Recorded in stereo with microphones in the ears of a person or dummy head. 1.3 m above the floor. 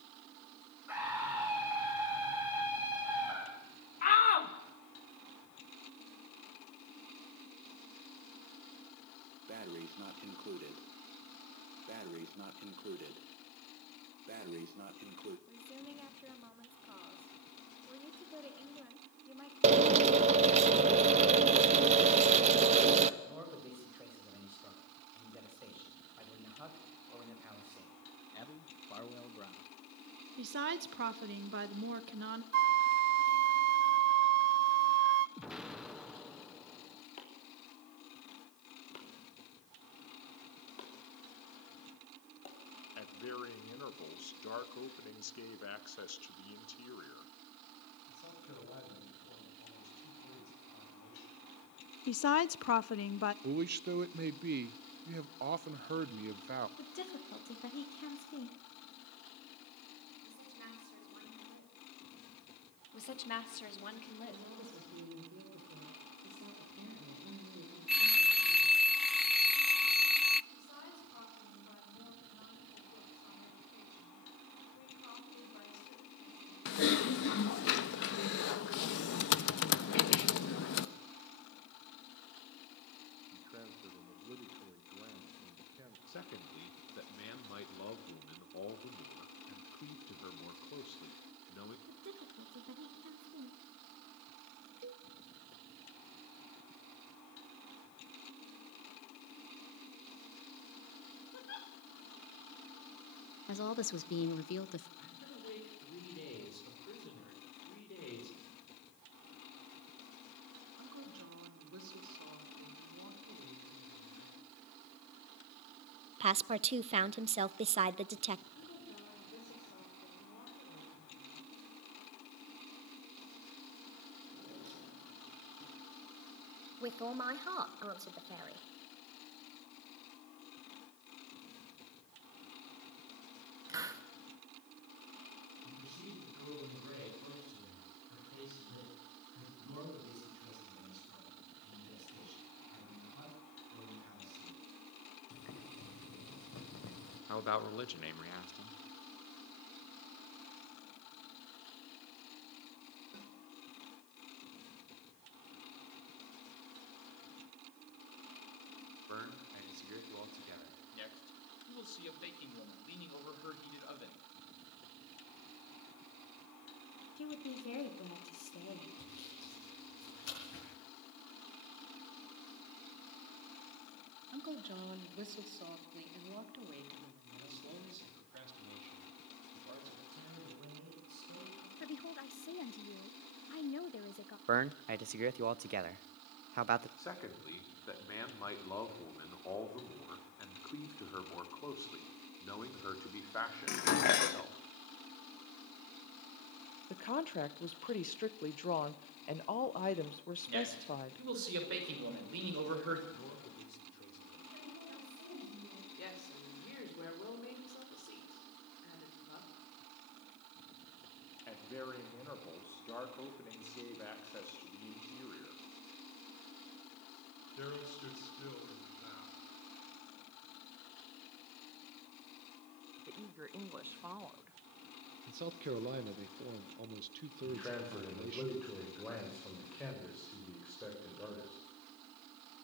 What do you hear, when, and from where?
0.9 s a scream: 15° right (ahead or behind), 8 m
4.0 s a shout: 40° left (ahead or behind), 2 m
9.5 s breathing: 50° right (ahead or behind), 1.0 m
15.5 s a woman speaking: 5° right (ahead or behind), 3 m
19.6 s a drill: 30° right (ahead or behind), 0.8 m
23.2 s a man speaking: 15° right (ahead or behind), 5.5 m
28.3 s a man speaking: 20° left (ahead or behind), 1.2 m
30.4 s a woman speaking: 55° right (ahead or behind), 1.5 m
32.5 s a flute: 55° right (ahead or behind), 0.6 m
35.4 s an explosion: centre (ahead or behind), 0.8 m
37.2 s chopping: 35° left (ahead or behind), 3.5 m
43.0 s a man speaking: 75° left (ahead or behind), 1.7 m
48.1 s a man speaking: 70° left (ahead or behind), 9.5 m
52.1 s a woman speaking: 65° left (ahead or behind), 0.5 m
53.4 s a man speaking: 50° right (ahead or behind), 0.5 m
56.8 s a woman speaking: 45° left (ahead or behind), 3 m
60.2 s a woman speaking: 65° right (ahead or behind), 7 m
62.9 s a woman speaking: 50° left (ahead or behind), 2.5 m
64.3 s a woman speaking: 65° right (ahead or behind), 4.5 m
67.9 s a phone ringing: centre (ahead or behind), 0.5 m
70.5 s a woman speaking: 65° left (ahead or behind), 7 m
76.7 s typing on a keyboard: 70° left (ahead or behind), 1.0 m
83.3 s a man speaking: 25° right (ahead or behind), 1.5 m
86.1 s a man speaking: 75° left (ahead or behind), 1.4 m
91.9 s a woman speaking: 65° right (ahead or behind), 2 m
94.8 s a cowbell: 60° right (ahead or behind), 1.6 m
101.3 s a giggle: 85° left, 4 m
103.5 s a woman speaking: 65° left (ahead or behind), 1.0 m
105.0 s a man speaking: 50° left (ahead or behind), 4.5 m
110.8 s a woman speaking: 75° right (ahead or behind), 3.5 m
116.2 s a woman speaking: 30° right (ahead or behind), 0.6 m
118.5 s a woman speaking: 50° left (ahead or behind), 5 m
124.2 s a drawer: 40° right (ahead or behind), 8.5 m
126.8 s a man speaking: 15° right (ahead or behind), 1.7 m
133.7 s a hiss: 15° right (ahead or behind), 1.9 m
135.6 s a man speaking: 85° right, 10 m
139.6 s a man speaking: 85° right, 9 m
145.3 s boiling: 75° left (ahead or behind), 3 m
147.3 s a man speaking: 70° left (ahead or behind), 1.9 m
153.1 s a snare drum: 70° right (ahead or behind), 3.5 m
159.1 s a man speaking: 75° right (ahead or behind), 3.5 m
160.9 s a man speaking: 75° left (ahead or behind), 3 m
167.2 s a woman speaking: 80° left, 3 m
169.0 s sawing: 65° left (ahead or behind), 9.5 m
174.3 s a woman speaking: 40° right (ahead or behind), 2.5 m
177.3 s a man speaking: 70° right (ahead or behind), 3 m
180.1 s a woman speaking: 85° right, 6 m
181.8 s a woman speaking: 60° left (ahead or behind), 0.7 m
184.5 s a man speaking: 50° right (ahead or behind), 0.5 m
187.0 s a man speaking: 15° left (ahead or behind), 2.5 m
193.7 s dishes clattering: 50° left (ahead or behind), 1.0 m
196.9 s a woman speaking: 35° left (ahead or behind), 1.0 m
200.5 s a man speaking: 70° right (ahead or behind), 5.5 m
203.1 s a man speaking: 70° left (ahead or behind), 6 m
204.5 s a woman speaking: 50° right (ahead or behind), 9.5 m
206.0 s a woman speaking: 50° left (ahead or behind), 6 m
211.5 s a man speaking: 10° left (ahead or behind), 2.5 m
217.6 s a man speaking: 90° left, 4.5 m
223.1 s a woman speaking: 15° right (ahead or behind), 0.8 m
225.3 s a man speaking: 45° right (ahead or behind), 1.1 m
227.4 s a man speaking: centre (ahead or behind), 5.5 m